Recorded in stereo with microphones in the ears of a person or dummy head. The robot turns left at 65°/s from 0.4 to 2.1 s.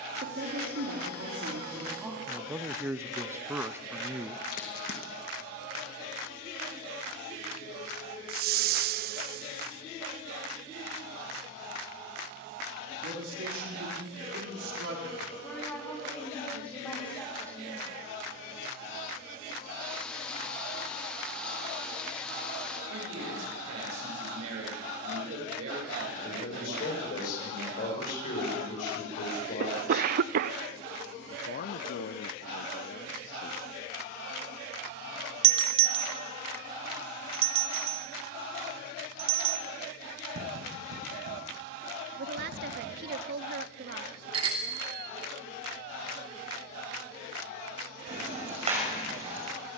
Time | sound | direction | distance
0.2 | a woman speaking | 55° right | 4 m
2.3 | a man speaking | 10° right (ahead or behind) | 0.6 m
4.5 | a crack | 55° left (ahead or behind) | 2.5 m
8.3 | a whoosh | 55° right (ahead or behind) | 0.5 m
12.9 | a man speaking | 80° right | 4.5 m
15.4 | a woman speaking | 10° left (ahead or behind) | 6 m
19.8 | frying | 5° left (ahead or behind) | 1.3 m
22.9 | a man speaking | 90° right | 7.5 m
26.2 | a man speaking | 50° left (ahead or behind) | 6.5 m
29.6 | a cough | 50° right (ahead or behind) | 0.6 m
31.3 | a man speaking | 65° left (ahead or behind) | 0.8 m
35.4 | a doorbell | 40° right (ahead or behind) | 0.5 m
40.4 | tapping | 60° right (ahead or behind) | 5 m
42.2 | a woman speaking | 60° right (ahead or behind) | 0.9 m
44.3 | a bicycle bell | 35° right (ahead or behind) | 2.5 m
48.1 | ticking | 35° right (ahead or behind) | 5.5 m